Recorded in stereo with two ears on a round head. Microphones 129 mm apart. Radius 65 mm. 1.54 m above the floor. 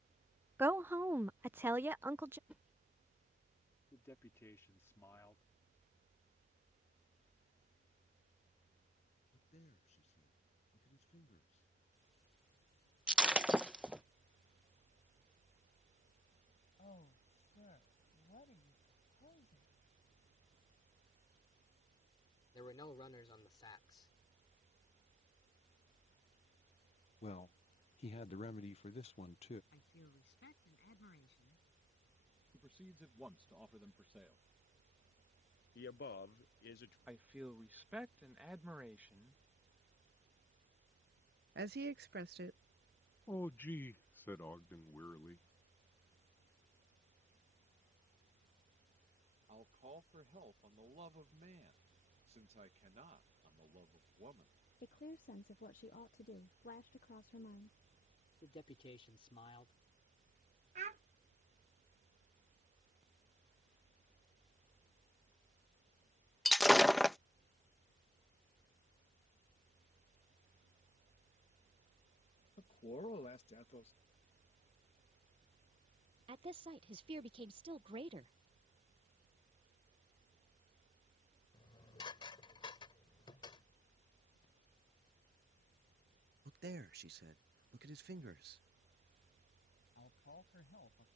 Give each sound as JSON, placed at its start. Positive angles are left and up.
{"t": 0.6, "sound": "a woman speaking", "side_deg": -15}
{"t": 2.5, "sound": "a whoosh", "side_deg": -10}
{"t": 3.9, "sound": "a man speaking", "side_deg": 15}
{"t": 9.3, "sound": "a man speaking", "side_deg": 45}
{"t": 13.1, "sound": "breaking glass", "side_deg": -5}
{"t": 16.8, "sound": "a woman speaking", "side_deg": 50}
{"t": 22.5, "sound": "a man speaking", "side_deg": 30}
{"t": 27.2, "sound": "a man speaking", "side_deg": 40}
{"t": 29.7, "sound": "a man speaking", "side_deg": 75}
{"t": 32.5, "sound": "a man speaking", "side_deg": -10}
{"t": 35.8, "sound": "a man speaking", "side_deg": 80}
{"t": 37.1, "sound": "a man speaking", "side_deg": -10}
{"t": 41.5, "sound": "a woman speaking", "side_deg": -80}
{"t": 43.3, "sound": "a man speaking", "side_deg": 15}
{"t": 49.5, "sound": "a man speaking", "side_deg": -50}
{"t": 54.8, "sound": "a woman speaking", "side_deg": 55}
{"t": 58.4, "sound": "a man speaking", "side_deg": 35}
{"t": 60.8, "sound": "a child speaking", "side_deg": -50}
{"t": 66.5, "sound": "breaking glass", "side_deg": 0}
{"t": 72.6, "sound": "a man speaking", "side_deg": 40}
{"t": 76.3, "sound": "a woman speaking", "side_deg": -35}
{"t": 81.5, "sound": "dishes clattering", "side_deg": 35}
{"t": 86.5, "sound": "a man speaking", "side_deg": -75}
{"t": 90.0, "sound": "a man speaking", "side_deg": 85}